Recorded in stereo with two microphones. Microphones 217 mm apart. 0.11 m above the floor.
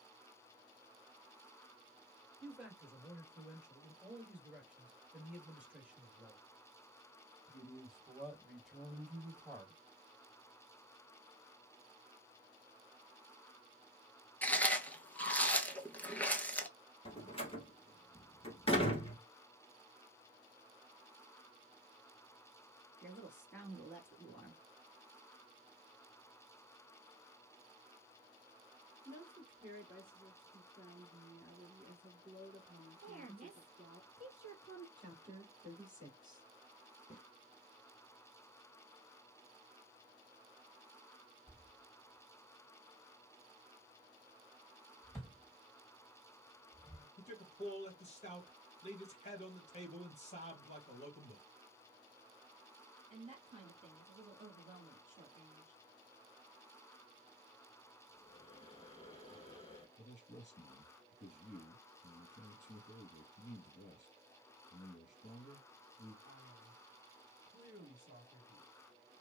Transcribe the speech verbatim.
Few factors are more influential in all of these directions than the administration of wealth. It is what return to the heart. You're a little scoundrel, that's what you are. No such paradises are to be found in reality as have glowed upon the canvas of doubt. Please sure come. Chapter thirty-six. He took a pull at the stout, laid his head on the table, and sobbed like a locomotive. And that kind of thing is a little overwhelming at short range. Let us rest now, because you, when you return to Thursday, need to rest. And when you are stronger, you... Clearly, Socrates,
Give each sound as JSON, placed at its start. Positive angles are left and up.
{"t": 2.4, "sound": "a man speaking", "side_deg": -5, "distance_m": 1.5}
{"t": 7.5, "sound": "a man speaking", "side_deg": 0, "distance_m": 1.6}
{"t": 14.4, "sound": "chewing", "side_deg": 5, "distance_m": 0.5}
{"t": 17.1, "sound": "a door slam", "side_deg": 25, "distance_m": 1.1}
{"t": 23.0, "sound": "a woman speaking", "side_deg": 10, "distance_m": 1.3}
{"t": 29.1, "sound": "a woman speaking", "side_deg": -20, "distance_m": 1.3}
{"t": 33.0, "sound": "a woman speaking", "side_deg": 10, "distance_m": 1.5}
{"t": 35.0, "sound": "a woman speaking", "side_deg": -20, "distance_m": 1.7}
{"t": 37.1, "sound": "a snare drum", "side_deg": 35, "distance_m": 1.3}
{"t": 41.5, "sound": "a thud", "side_deg": 0, "distance_m": 1.4}
{"t": 47.2, "sound": "a man speaking", "side_deg": 30, "distance_m": 1.6}
{"t": 53.1, "sound": "a woman speaking", "side_deg": -20, "distance_m": 1.2}
{"t": 58.1, "sound": "breathing", "side_deg": 25, "distance_m": 0.9}
{"t": 60.0, "sound": "a man speaking", "side_deg": 35, "distance_m": 1.9}
{"t": 66.2, "sound": "a man speaking", "side_deg": -5, "distance_m": 1.8}